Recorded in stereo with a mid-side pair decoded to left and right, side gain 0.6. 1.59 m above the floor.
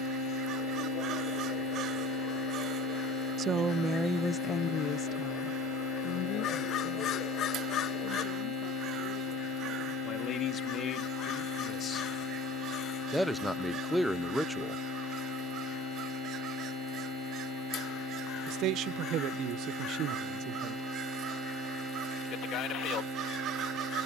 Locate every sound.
3.4 s a woman speaking: 45° right; by 9.9 s 70° left
10.0 s a man speaking: 45° left
13.1 s a man speaking: straight ahead
18.5 s a man speaking: 60° right
22.3 s a man speaking: 60° left